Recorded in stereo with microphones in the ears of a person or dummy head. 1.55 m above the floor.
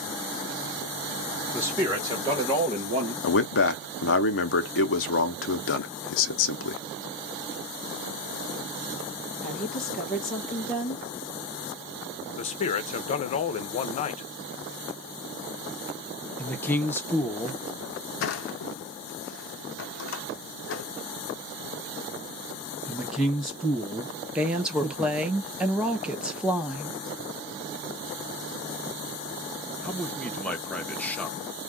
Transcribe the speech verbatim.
The spirits have done it all in one... I went back, and I remembered it was wrong to have done it, he said simply. Have you discovered something, Ben? The spirits have done it all in one night. In the king's pool... In the king's pool... Bands were playing, and rockets flying. Come with me to my private shop.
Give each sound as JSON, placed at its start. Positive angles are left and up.
{"t": 1.5, "sound": "a man speaking", "side_deg": -5, "distance_m": 1.6}
{"t": 3.2, "sound": "a man speaking", "side_deg": 75, "distance_m": 0.6}
{"t": 9.4, "sound": "a woman speaking", "side_deg": 10, "distance_m": 1.5}
{"t": 12.4, "sound": "a man speaking", "side_deg": 35, "distance_m": 0.5}
{"t": 16.4, "sound": "a man speaking", "side_deg": 15, "distance_m": 0.9}
{"t": 18.2, "sound": "a sliding door", "side_deg": 75, "distance_m": 0.5}
{"t": 22.9, "sound": "a man speaking", "side_deg": 5, "distance_m": 1.7}
{"t": 24.4, "sound": "a woman speaking", "side_deg": 0, "distance_m": 0.8}
{"t": 29.8, "sound": "a man speaking", "side_deg": 15, "distance_m": 0.9}